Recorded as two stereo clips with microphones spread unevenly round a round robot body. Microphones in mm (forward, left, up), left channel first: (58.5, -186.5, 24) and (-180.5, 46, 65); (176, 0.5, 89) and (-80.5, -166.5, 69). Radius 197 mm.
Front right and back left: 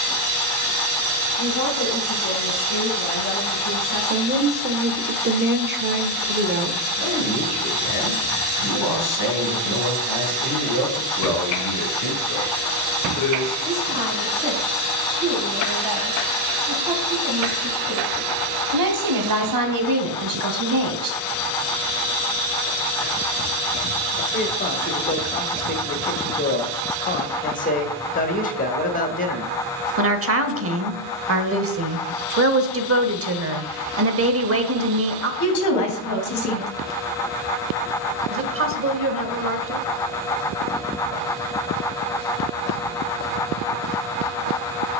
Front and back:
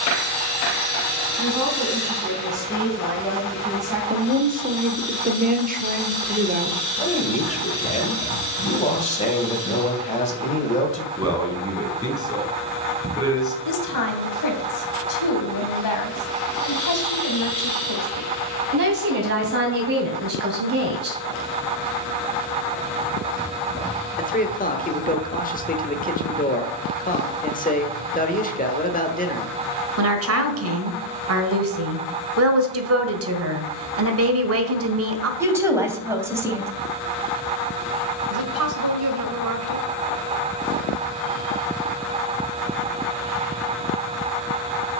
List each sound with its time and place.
1.4 s a woman speaking: 70° right, 3.5 m
4.1 s a woman speaking: 175° right, 1.3 m
7.0 s a man speaking: 35° right, 3.5 m
11.2 s a man speaking: 70° right, 4 m
13.7 s a woman speaking: 55° left, 2.5 m
18.7 s a woman speaking: 160° left, 2.5 m
24.2 s a man speaking: 15° right, 1.7 m
30.0 s a woman speaking: 175° right, 1.4 m
35.4 s a woman speaking: 65° right, 3 m
38.3 s a woman speaking: 170° right, 1.5 m